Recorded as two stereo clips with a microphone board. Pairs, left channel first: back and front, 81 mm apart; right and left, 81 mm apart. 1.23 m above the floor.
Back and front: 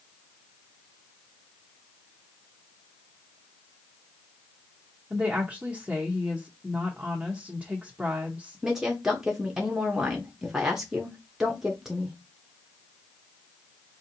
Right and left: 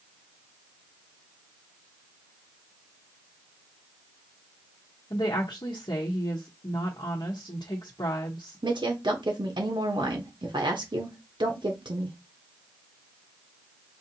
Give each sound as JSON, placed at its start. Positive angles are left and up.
{"t": 5.1, "sound": "a woman speaking", "azimuth_deg": -75, "distance_m": 0.9}
{"t": 8.6, "sound": "a woman speaking", "azimuth_deg": 85, "distance_m": 1.0}